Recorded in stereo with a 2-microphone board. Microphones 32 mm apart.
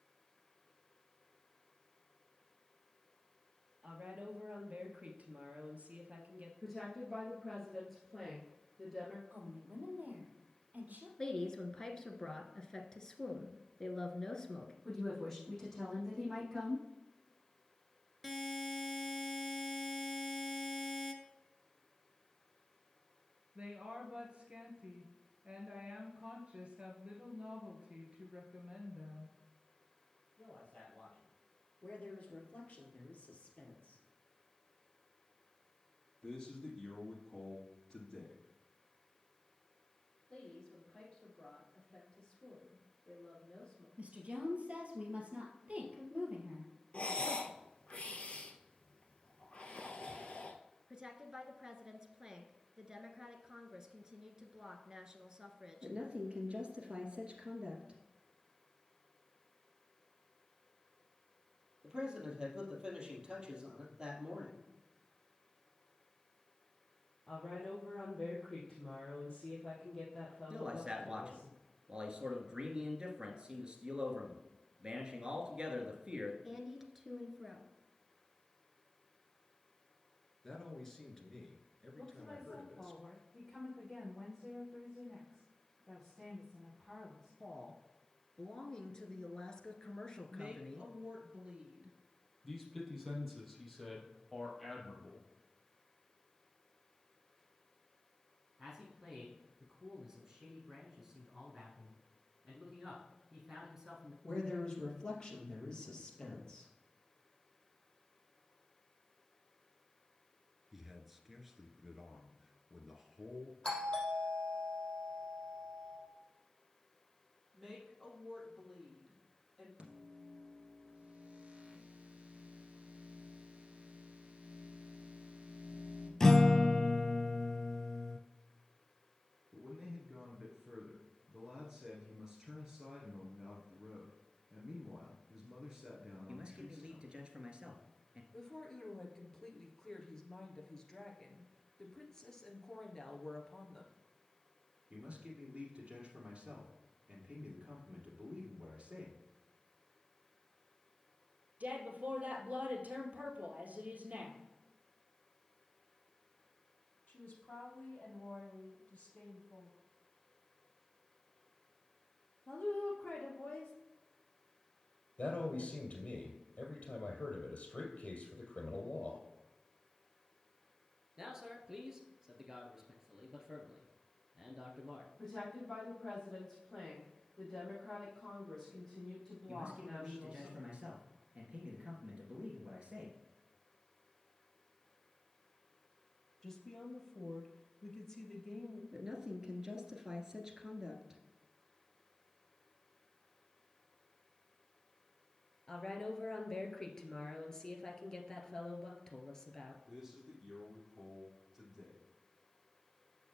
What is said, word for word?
I'll ride over on Bear Creek tomorrow and see if I can get protected by the president's plank. The Demo- Only women there. And she'll- Ladies, when pipes are brought, affect to swoon. They love no smoke. Would you have wished me to tell him that he might come? They are but scanty, and I am conscious of little novelty to recommend them. Fill us that wine. Where there is reflection, there is suspense. This is the year we call today. Ladies, when pipes are brought, affect to swoon. They love no smoke. Mister Jones says we must not think of moving her. Protected by the president's plank, the Democratic Congress continued to block national suffrage. But nothing can justify such conduct. The president had put the finishing touches on it that morning. I'll ride over on Bear Creek tomorrow and see if I can get that fellow. Still I sat watching, while a sort of dreamy indifference seemed to steal over me, banishing altogether the fear. Andied to and fro. That always seemed to me, every What's time I heard of this. Walworth? He cometh again Wednesday or Thursday next. Thou standest in a parlous hall, belonging to the Alaska Commercial Company. Make a wart bleed. These pithy sentences, he said, are admirable. As he played, the coolness of shady branches seemed all about him, and looking up, he found himself in the... Where there is reflection, there is suspense. He had scarcely put it on when the whole... Make a wart bleed, and... said he must turn aside a moment out of the road, and meanwhile his mother sat down. You must give me leave to judge for myself. Before Udo had completely cleared his mind of his dragon, the princess and Corindal were upon them. You must give me leave to judge for myself, and pay me the compliment to believe in what I say. Dead before that blood had turned purple as it is now. She was proudly and royally disdainful. A little credit, boys. That always seemed to me, every time I heard of it, a straight case for the criminal law. Now, sir, please, said the guard respectfully but firmly, and Doctor Martin. Protected by the president's plank, the Democratic Congress continued to block national... You must give me leave to judge for myself, and pay me the compliment to believe in what I say. Just beyond the ford, we could see the game... But nothing can justify such conduct. I'll ride over on Bear Creek tomorrow and see if I can get that fellow Buck told us about. This is the year we call today.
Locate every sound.
3.8 s a woman speaking: 50° right (ahead or behind), 1.8 m
6.6 s a woman speaking: 5° left (ahead or behind), 1.5 m
9.3 s a woman speaking: 55° right (ahead or behind), 2 m
11.2 s a woman speaking: 20° left (ahead or behind), 1.1 m
14.8 s a woman speaking: 15° left (ahead or behind), 4.5 m
18.2 s a buzzer: 5° right (ahead or behind), 1.3 m
23.6 s a woman speaking: 35° right (ahead or behind), 1.4 m
30.4 s a man speaking: 45° left (ahead or behind), 3 m
31.8 s a man speaking: 55° left (ahead or behind), 2 m
36.2 s a man speaking: 25° left (ahead or behind), 1.5 m
40.3 s a woman speaking: 30° left (ahead or behind), 4 m
44.0 s a woman speaking: 45° right (ahead or behind), 1.8 m
46.9 s breathing: 45° left (ahead or behind), 0.9 m
50.9 s a woman speaking: 25° right (ahead or behind), 1.1 m
55.8 s a woman speaking: 35° right (ahead or behind), 2 m
61.8 s a man speaking: 25° right (ahead or behind), 2.5 m
67.3 s a woman speaking: 20° left (ahead or behind), 2.5 m
70.5 s a man speaking: 30° right (ahead or behind), 1.5 m
76.4 s a woman speaking: 5° right (ahead or behind), 1.3 m
80.4 s a man speaking: 20° left (ahead or behind), 1.5 m
82.0 s a woman speaking: 10° left (ahead or behind), 4 m
87.4 s a woman speaking: 30° left (ahead or behind), 1.1 m
90.3 s a woman speaking: 35° right (ahead or behind), 2 m
92.4 s a man speaking: 5° left (ahead or behind), 3 m
98.6 s a man speaking: 15° right (ahead or behind), 4.5 m
104.2 s a man speaking: 25° left (ahead or behind), 3 m
110.7 s a man speaking: 10° right (ahead or behind), 1.2 m
113.6 s a doorbell: 25° left (ahead or behind), 4 m
117.5 s a woman speaking: 5° right (ahead or behind), 3.5 m
119.8 s a microwave: 35° right (ahead or behind), 1.7 m
126.2 s a guitar: 20° left (ahead or behind), 0.6 m
129.5 s a man speaking: 15° right (ahead or behind), 1.7 m
136.3 s a man speaking: 35° right (ahead or behind), 1.3 m
138.3 s a woman speaking: 20° left (ahead or behind), 1.8 m
144.9 s a man speaking: 40° right (ahead or behind), 2 m
151.6 s a woman speaking: 55° right (ahead or behind), 2 m
157.1 s a woman speaking: 55° left (ahead or behind), 2.5 m
162.5 s a woman speaking: 45° left (ahead or behind), 2 m
165.2 s a man speaking: 45° left (ahead or behind), 2 m
171.2 s a man speaking: 20° right (ahead or behind), 1.5 m
175.2 s a woman speaking: 15° left (ahead or behind), 3.5 m
179.5 s a man speaking: 35° right (ahead or behind), 1.8 m
186.4 s a woman speaking: 25° left (ahead or behind), 1.9 m
188.9 s a woman speaking: 20° right (ahead or behind), 1.3 m
195.7 s a woman speaking: 20° left (ahead or behind), 1.5 m
199.9 s a man speaking: 5° right (ahead or behind), 4 m